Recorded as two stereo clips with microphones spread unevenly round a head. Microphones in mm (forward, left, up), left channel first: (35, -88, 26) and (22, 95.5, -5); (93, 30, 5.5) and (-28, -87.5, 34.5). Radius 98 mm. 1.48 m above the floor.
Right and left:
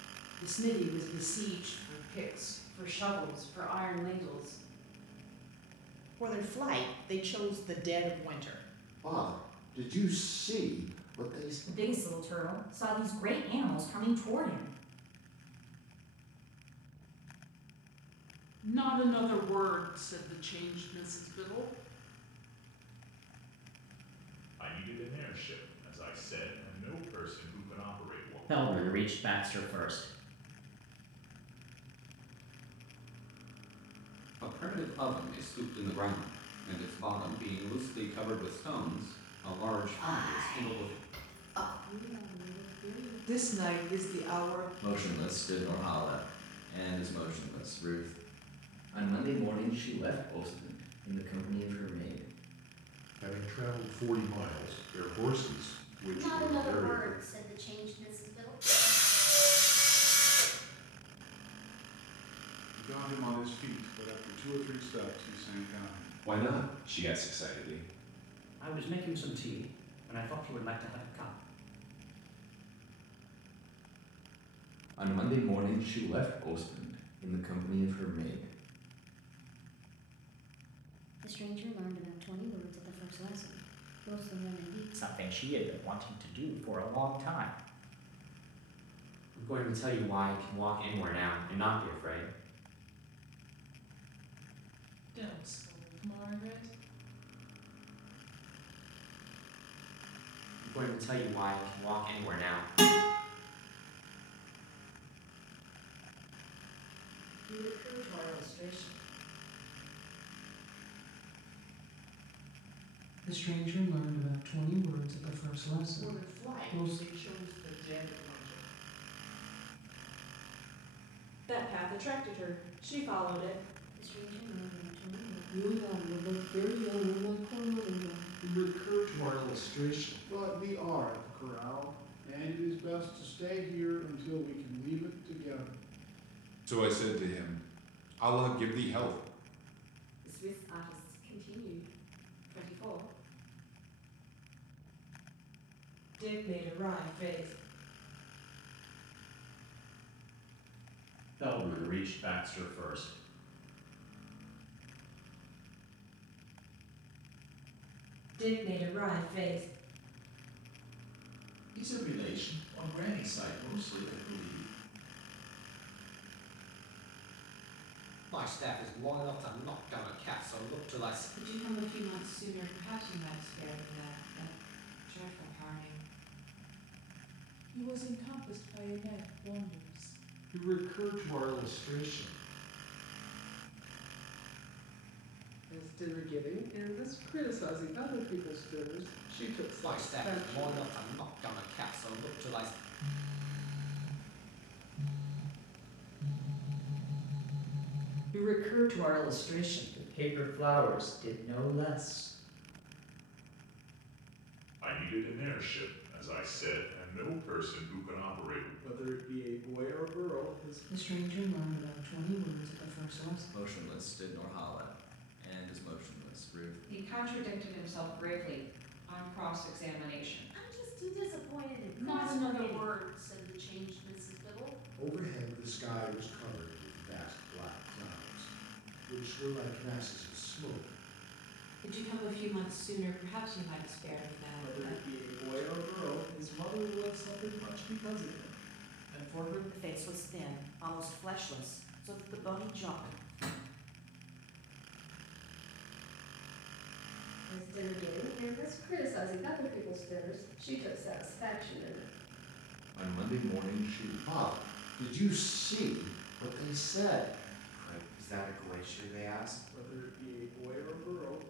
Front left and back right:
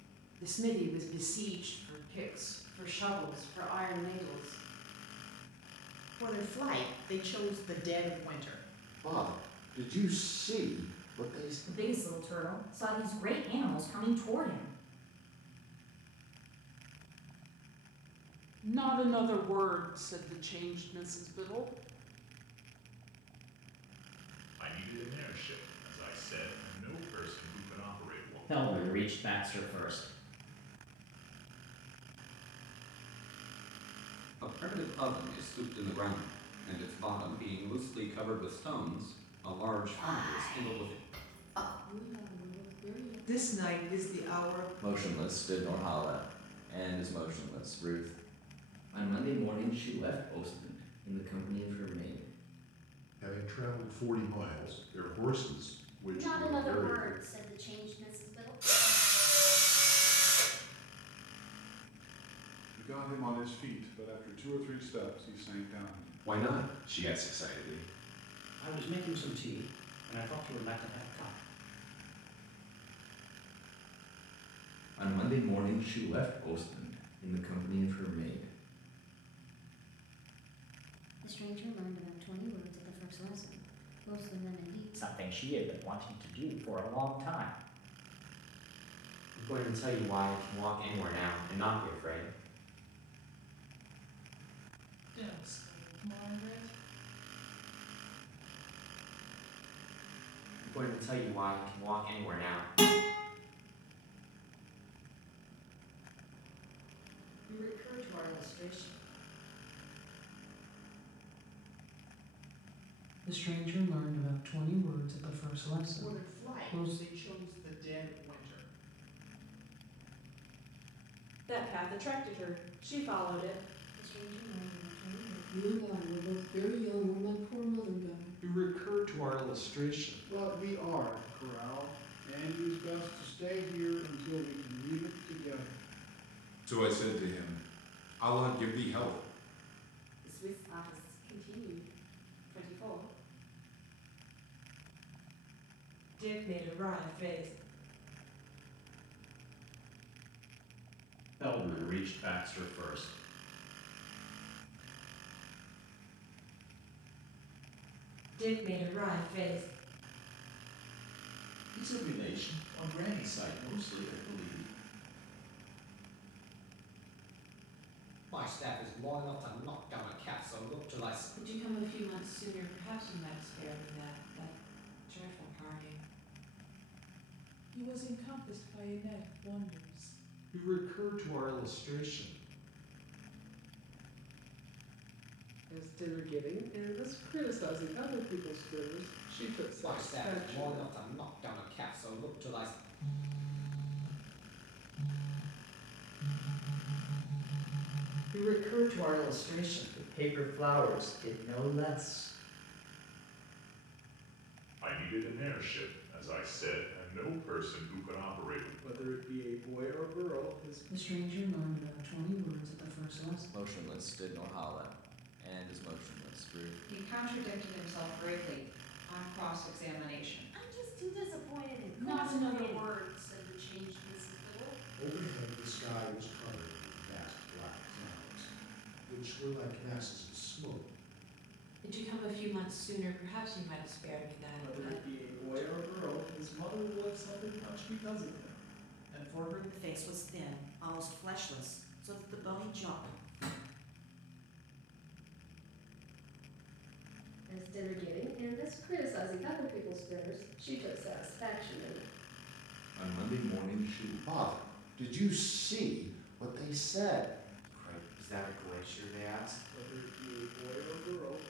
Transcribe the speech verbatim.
The smithy was besieged for picks, for shovels, for iron ladles. For their flight, they chose the dead of winter. Ah, did you see what they... The biggest little turtle saw these great animals coming toward him. Not another word, said the changed Missus Biddle. I needed an airship, as I said, and no person who could operate one. Feldman reached Baxter first. A primitive oven is scooped in the ground, and its bottom being loosely covered with stones, a large fire is kindled with it. This night is the hour. Motionless stood Norhala, and is motionless Ruth. On Monday morning she left Olston in the company of her maid. Having traveled forty miles, their horses, which Not another very word, said the changed Missus Biddle. We got him on his feet, but after two or three steps, he sank down. Why not? She asked excitedly. I was making some tea, and I thought you would like to have a cup. On Monday morning, she left Ostend in the company of her maid. The stranger learned about twenty words at the first lesson, most of them indeed. Something she had been wanting to do for a long time. I'm going to tell you why you can walk anywhere now and not be afraid. Don't scold, Margaret. I'm going to tell you why you can walk anywhere now. You would occur to our illustration. The stranger learned about twenty words at the first lesson. For the flight, Most they chose the dead of winter. That path attracted her. She followed it. The stranger learned about twenty words. You and I were both very young when my poor mother died. We recur to our illustration. But we are at the corral, and it is best to stay here until we can leave it together. So I said to him, Allah give thee health. The Swiss artist continued. twenty-four. Dick made a wry face. Feldman reached Baxter first. Dick made a wry face. He's a relation on Granny's side, mostly, I believe. My staff is long enough to knock down a cat, so look to thy... Could you come a few months sooner? Perhaps you might have spared me that, that dreadful parting. He was encompassed by your neck wonders. We recur to our illustration. As dinner giving and as criticizing other people's dinners, she took such... My staff is long enough to knock down a cat, so look to thy... We recur to our illustration. The paper flowers did no less. I needed an airship, as I said, and no person who could operate it. Whether it be a boy or a girl, his... The stranger learned about twenty words at the first lesson. Motionless stood Norhala, and is motionless Ruth. He contradicted himself greatly on cross-examination. I'm just too disappointed in Not another word, said the changed Missus Biddle. Overhead, the sky was covered with vast black clouds, which were like masses of smoke. Did you come a few months sooner? Perhaps you might have spared me that. Whether it be a boy or a girl, his mother loved something much because of him. And for her, the face was thin, almost fleshless, so that the bony jaw... As dinner giving and as criticizing other people's dinners, she took satisfaction in it. On Monday morning, she... Father, did you see what they said? Cried, is that a glacier, they asked? Whether it be a boy or a girl,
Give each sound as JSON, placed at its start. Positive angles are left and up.
{"t": 0.4, "sound": "a woman speaking", "azimuth_deg": -90, "distance_m": 0.5}
{"t": 6.2, "sound": "a woman speaking", "azimuth_deg": 45, "distance_m": 0.7}
{"t": 9.0, "sound": "a man speaking", "azimuth_deg": 180, "distance_m": 1.5}
{"t": 11.7, "sound": "a woman speaking", "azimuth_deg": 140, "distance_m": 1.4}
{"t": 18.6, "sound": "a woman speaking", "azimuth_deg": -65, "distance_m": 0.6}
{"t": 24.6, "sound": "a man speaking", "azimuth_deg": -150, "distance_m": 0.8}
{"t": 28.5, "sound": "a man speaking", "azimuth_deg": 85, "distance_m": 0.5}
{"t": 34.4, "sound": "a man speaking", "azimuth_deg": -160, "distance_m": 1.1}
{"t": 39.9, "sound": "whispering", "azimuth_deg": 140, "distance_m": 1.8}
{"t": 41.9, "sound": "a woman speaking", "azimuth_deg": 115, "distance_m": 0.8}
{"t": 43.3, "sound": "a woman speaking", "azimuth_deg": 25, "distance_m": 0.7}
{"t": 44.8, "sound": "a man speaking", "azimuth_deg": -65, "distance_m": 0.5}
{"t": 48.9, "sound": "a man speaking", "azimuth_deg": 165, "distance_m": 1.8}
{"t": 53.2, "sound": "a man speaking", "azimuth_deg": 40, "distance_m": 0.7}
{"t": 56.1, "sound": "a woman speaking", "azimuth_deg": 135, "distance_m": 1.8}
{"t": 58.6, "sound": "a drill", "azimuth_deg": -60, "distance_m": 1.2}
{"t": 62.8, "sound": "a man speaking", "azimuth_deg": 135, "distance_m": 0.7}
{"t": 66.2, "sound": "a man speaking", "azimuth_deg": 155, "distance_m": 1.1}
{"t": 68.6, "sound": "a man speaking", "azimuth_deg": -10, "distance_m": 1.1}
{"t": 75.0, "sound": "a man speaking", "azimuth_deg": 25, "distance_m": 0.8}
{"t": 81.2, "sound": "a woman speaking", "azimuth_deg": 35, "distance_m": 0.7}
{"t": 84.9, "sound": "a man speaking", "azimuth_deg": 120, "distance_m": 0.6}
{"t": 89.3, "sound": "a man speaking", "azimuth_deg": 150, "distance_m": 1.8}
{"t": 95.1, "sound": "a woman speaking", "azimuth_deg": 35, "distance_m": 1.0}
{"t": 100.6, "sound": "a man speaking", "azimuth_deg": 125, "distance_m": 0.8}
{"t": 102.8, "sound": "a guitar", "azimuth_deg": -15, "distance_m": 1.1}
{"t": 107.5, "sound": "a man speaking", "azimuth_deg": 170, "distance_m": 1.7}
{"t": 113.2, "sound": "a woman speaking", "azimuth_deg": -55, "distance_m": 1.2}
{"t": 116.0, "sound": "a woman speaking", "azimuth_deg": 175, "distance_m": 1.3}
{"t": 121.5, "sound": "a woman speaking", "azimuth_deg": 155, "distance_m": 1.7}
{"t": 124.0, "sound": "a woman speaking", "azimuth_deg": 125, "distance_m": 1.2}
{"t": 125.5, "sound": "a woman speaking", "azimuth_deg": 10, "distance_m": 0.9}
{"t": 128.4, "sound": "a man speaking", "azimuth_deg": -55, "distance_m": 0.9}
{"t": 130.3, "sound": "a man speaking", "azimuth_deg": 160, "distance_m": 1.5}
{"t": 136.7, "sound": "a man speaking", "azimuth_deg": 45, "distance_m": 0.6}
{"t": 140.2, "sound": "a woman speaking", "azimuth_deg": 140, "distance_m": 1.3}
{"t": 146.2, "sound": "a woman speaking", "azimuth_deg": 175, "distance_m": 1.4}
{"t": 151.4, "sound": "a man speaking", "azimuth_deg": 130, "distance_m": 1.7}
{"t": 158.4, "sound": "a woman speaking", "azimuth_deg": 170, "distance_m": 1.1}
{"t": 161.8, "sound": "a man speaking", "azimuth_deg": 165, "distance_m": 2.0}
{"t": 168.3, "sound": "a man speaking", "azimuth_deg": 130, "distance_m": 1.4}
{"t": 171.4, "sound": "a woman speaking", "azimuth_deg": 130, "distance_m": 0.9}
{"t": 177.7, "sound": "a woman speaking", "azimuth_deg": 160, "distance_m": 1.5}
{"t": 180.5, "sound": "a man speaking", "azimuth_deg": 5, "distance_m": 1.3}
{"t": 185.7, "sound": "a woman speaking", "azimuth_deg": -105, "distance_m": 0.7}
{"t": 189.8, "sound": "a man speaking", "azimuth_deg": 115, "distance_m": 0.7}
{"t": 192.8, "sound": "a phone buzzing", "azimuth_deg": 105, "distance_m": 1.1}
{"t": 198.3, "sound": "a man speaking", "azimuth_deg": 125, "distance_m": 1.3}
{"t": 200.0, "sound": "a woman speaking", "azimuth_deg": -35, "distance_m": 1.0}
{"t": 204.8, "sound": "a man speaking", "azimuth_deg": 145, "distance_m": 1.9}
{"t": 208.8, "sound": "a man speaking", "azimuth_deg": 150, "distance_m": 1.5}
{"t": 210.9, "sound": "a woman speaking", "azimuth_deg": 175, "distance_m": 1.7}
{"t": 213.5, "sound": "a man speaking", "azimuth_deg": -65, "distance_m": 0.5}
{"t": 216.9, "sound": "a woman speaking", "azimuth_deg": 160, "distance_m": 1.9}
{"t": 220.5, "sound": "a woman speaking", "azimuth_deg": -55, "distance_m": 1.3}
{"t": 221.9, "sound": "a woman speaking", "azimuth_deg": 180, "distance_m": 1.3}
{"t": 225.0, "sound": "a man speaking", "azimuth_deg": 180, "distance_m": 0.9}
{"t": 231.8, "sound": "a woman speaking", "azimuth_deg": 175, "distance_m": 1.1}
{"t": 234.6, "sound": "a man speaking", "azimuth_deg": 110, "distance_m": 1.2}
{"t": 239.7, "sound": "a man speaking", "azimuth_deg": -165, "distance_m": 0.6}
{"t": 243.0, "sound": "a drawer", "azimuth_deg": 75, "distance_m": 0.8}
{"t": 247.5, "sound": "a woman speaking", "azimuth_deg": 140, "distance_m": 1.5}
{"t": 253.0, "sound": "a man speaking", "azimuth_deg": 60, "distance_m": 0.8}
{"t": 254.3, "sound": "a man speaking", "azimuth_deg": -90, "distance_m": 0.8}
{"t": 258.2, "sound": "a man speaking", "azimuth_deg": 145, "distance_m": 1.8}
{"t": 259.7, "sound": "a man speaking", "azimuth_deg": -175, "distance_m": 1.6}